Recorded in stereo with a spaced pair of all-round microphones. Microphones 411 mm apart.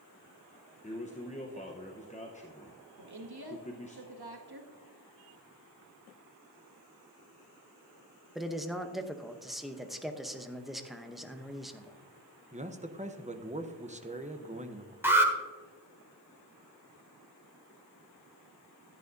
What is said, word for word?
Here was the real father of his godchildren. India, said the doctor. But it is not difficult to see that skepticism of this kind is unreasonable. You asked the price of a dwarf wisteria growing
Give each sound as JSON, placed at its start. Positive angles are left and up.
{"t": 0.8, "sound": "a man speaking", "side_deg": 15, "distance_m": 0.8}
{"t": 3.0, "sound": "a woman speaking", "side_deg": -65, "distance_m": 1.0}
{"t": 8.3, "sound": "a man speaking", "side_deg": 0, "distance_m": 0.8}
{"t": 12.5, "sound": "a man speaking", "side_deg": -15, "distance_m": 0.7}
{"t": 15.0, "sound": "an alarm", "side_deg": -5, "distance_m": 1.2}